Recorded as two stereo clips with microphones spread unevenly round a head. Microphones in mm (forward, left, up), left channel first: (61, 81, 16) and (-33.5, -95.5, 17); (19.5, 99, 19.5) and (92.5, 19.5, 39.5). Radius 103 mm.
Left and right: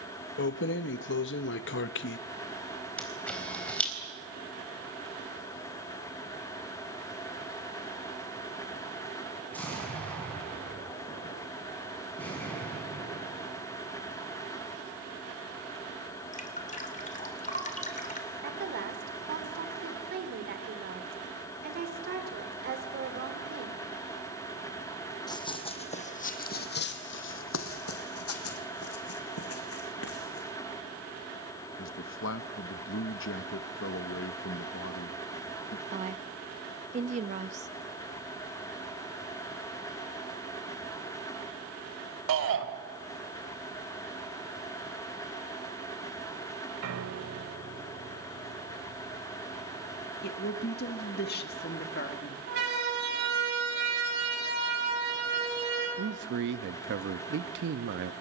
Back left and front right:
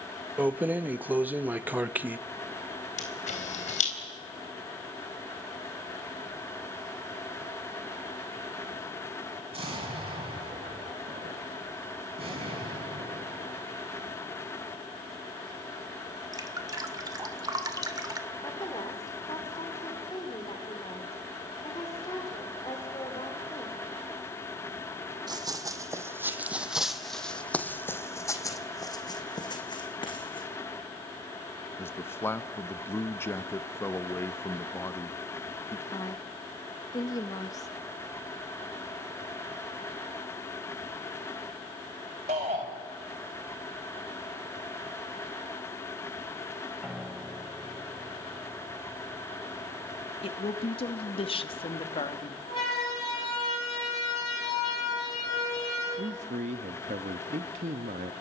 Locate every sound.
0.4 s keys jangling: 30° left, 0.6 m
3.0 s a camera shutter: 145° left, 4 m
9.5 s an explosion: 20° right, 7 m
16.3 s dripping: 10° left, 2.5 m
18.4 s a woman speaking: 160° right, 3.5 m
25.3 s running footsteps: 5° right, 2.5 m; by 30.5 s 90° left, 4 m
31.8 s a man speaking: 70° left, 0.8 m
35.9 s a woman speaking: 175° right, 1.0 m
42.3 s a shout: 95° right, 4 m
46.8 s a piano: 130° right, 1.3 m
50.2 s a woman speaking: 105° left, 1.7 m
52.5 s a siren: 160° right, 8 m
56.0 s a man speaking: 85° right, 1.0 m